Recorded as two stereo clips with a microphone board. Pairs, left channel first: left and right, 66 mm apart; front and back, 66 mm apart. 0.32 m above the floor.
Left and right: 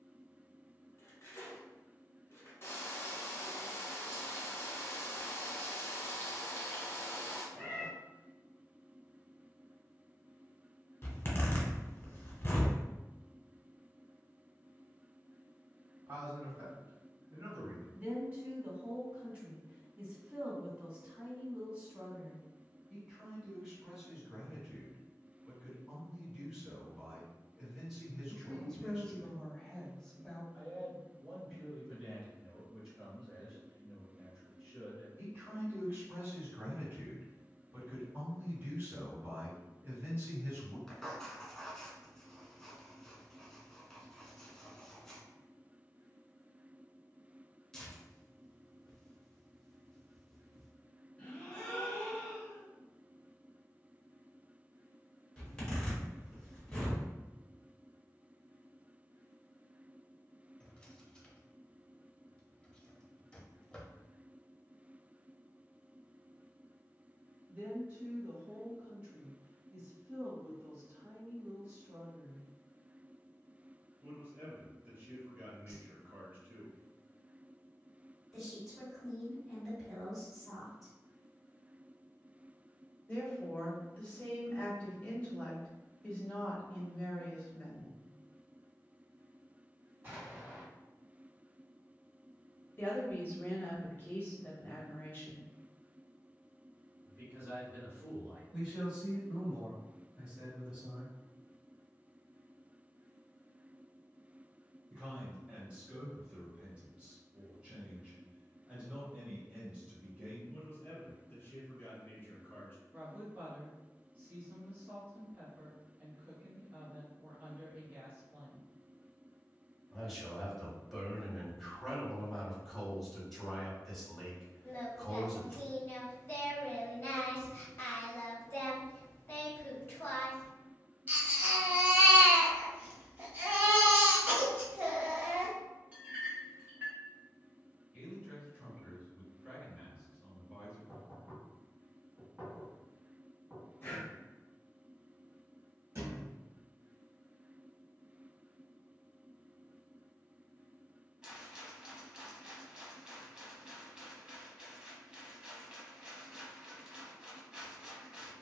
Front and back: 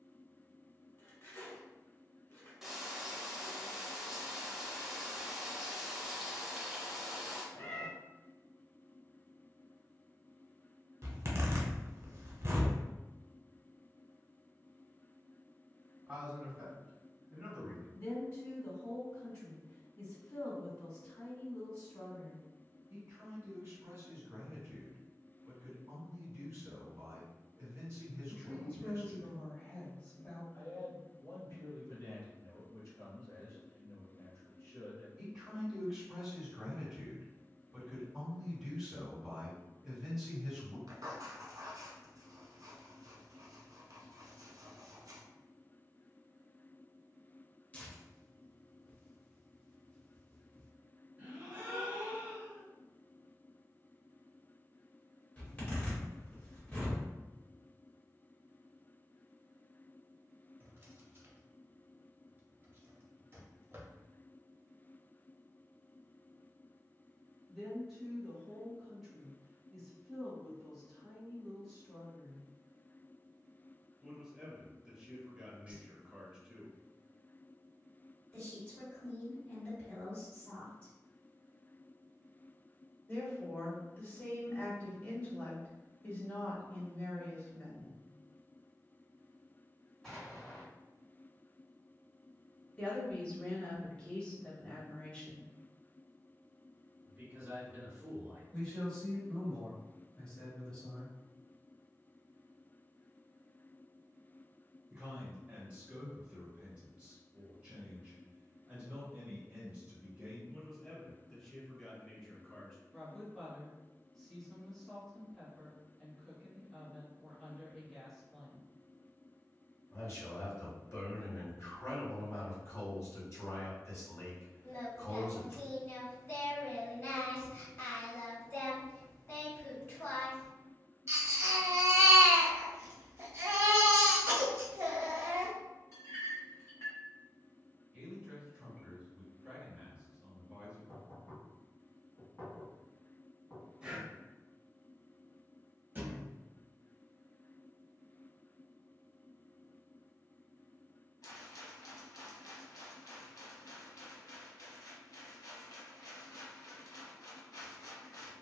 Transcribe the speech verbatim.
Cause and effect. Another reading. Then, too, the whole country is filled with those tiny little strawberry. He tried to express his gratitude, but could only do so by evincing his the joy in history. Over our heads about. I add one purely pedantic note, which comes, as a note naturally should. He tried to express his gratitude, but could only do so by evincing his. Then, too, the whole country is filled with those tiny little strawberry. Well, it was evident that she had forgotten nature in Cars two. The sheets were clean and the pillows soft. Therefore, the same active intellect is not in various men. The other bees ran up and gazed at them in admiration. Because I've been a fool, I... We shall see it no more, I said with a sigh. The kind and scope of the repentance, or change, and not any end to be gained. Well, it was evident that she had forgotten nature in Cars. Rub with butter, season with salt and pepper, and cook in the oven or under a gas flame. I shall have to burn an incredible amount of coals to dry up this lake. Look coals at volcano, they're really nice. I love them. They poop twice. Gaily dressed trumpeters with dragon masks on the visor.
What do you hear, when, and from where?
1.0 s cutlery clinking: 45° left, 1.4 m
2.6 s frying: 95° left, 0.9 m
7.5 s a cat meowing: 30° right, 1.6 m
11.0 s a zipper: 140° left, 0.7 m
16.1 s a man speaking: 110° right, 1.8 m
17.9 s a woman speaking: 30° right, 2.0 m
22.9 s a man speaking: 170° right, 1.6 m
28.3 s a woman speaking: 20° left, 0.9 m
30.5 s a man speaking: 10° right, 1.4 m
35.2 s a man speaking: 100° right, 1.6 m
40.9 s writing: 170° left, 0.7 m
47.7 s tearing paper: 20° left, 0.6 m
51.2 s a gasp: 150° left, 1.5 m
55.4 s a zipper: 25° left, 1.2 m
60.6 s a drawer: 155° left, 0.6 m
67.5 s a woman speaking: 100° right, 1.1 m
74.0 s a man speaking: 110° right, 1.0 m
75.7 s a whoosh: 120° left, 0.6 m
78.3 s a woman speaking: 15° right, 1.5 m
83.1 s a woman speaking: 30° left, 1.4 m
90.0 s an explosion: 75° right, 1.5 m
92.8 s a woman speaking: 55° left, 1.2 m
97.0 s a man speaking: 115° right, 1.9 m
98.5 s a man speaking: 45° right, 1.4 m
104.9 s a man speaking: 135° right, 1.0 m
110.5 s a man speaking: 80° left, 1.3 m
112.9 s a woman speaking: 85° right, 1.0 m
119.9 s a man speaking: straight ahead, 1.3 m
124.6 s singing: 40° left, 0.8 m
131.1 s a baby crying: 145° right, 0.9 m
135.9 s a clink: 30° right, 1.6 m
137.9 s a man speaking: 120° right, 1.5 m
140.9 s knocking: 35° right, 2.0 m
143.8 s breathing: 115° left, 0.6 m
145.9 s a thud: 125° right, 0.7 m
151.2 s a rattle: 15° right, 0.9 m